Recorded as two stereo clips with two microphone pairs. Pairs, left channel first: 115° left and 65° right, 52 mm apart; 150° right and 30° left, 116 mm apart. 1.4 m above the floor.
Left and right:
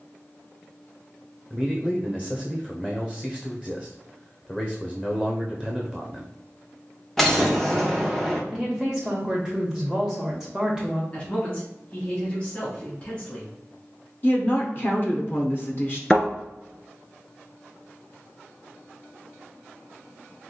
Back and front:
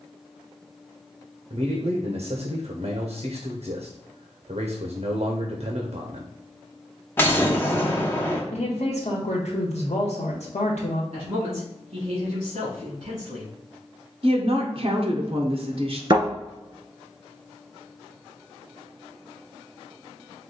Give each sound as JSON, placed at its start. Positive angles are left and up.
{"t": 1.5, "sound": "a man speaking", "azimuth_deg": 45, "distance_m": 0.6}
{"t": 7.2, "sound": "an explosion", "azimuth_deg": -160, "distance_m": 0.9}
{"t": 8.5, "sound": "a woman speaking", "azimuth_deg": -140, "distance_m": 1.1}
{"t": 11.1, "sound": "a man speaking", "azimuth_deg": 60, "distance_m": 2.0}
{"t": 14.2, "sound": "a woman speaking", "azimuth_deg": 70, "distance_m": 0.7}
{"t": 16.1, "sound": "a thud", "azimuth_deg": 55, "distance_m": 1.8}